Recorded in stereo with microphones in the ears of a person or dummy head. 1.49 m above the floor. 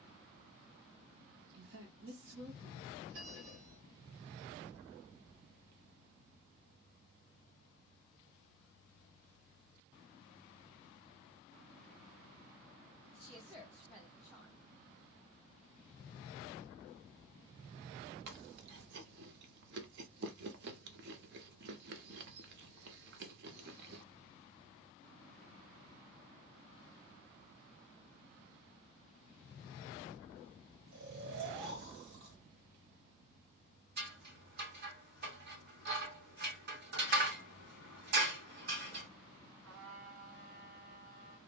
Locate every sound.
1.5 s a woman speaking: 70° right (ahead or behind), 0.8 m
3.1 s a bell: 70° right (ahead or behind), 0.8 m
13.2 s a woman speaking: centre (ahead or behind), 0.5 m
18.3 s chewing: 60° right (ahead or behind), 0.5 m
30.9 s snoring: 60° right (ahead or behind), 1.0 m
34.0 s scissors: 55° right (ahead or behind), 0.9 m
39.6 s a trumpet: 70° right (ahead or behind), 1.2 m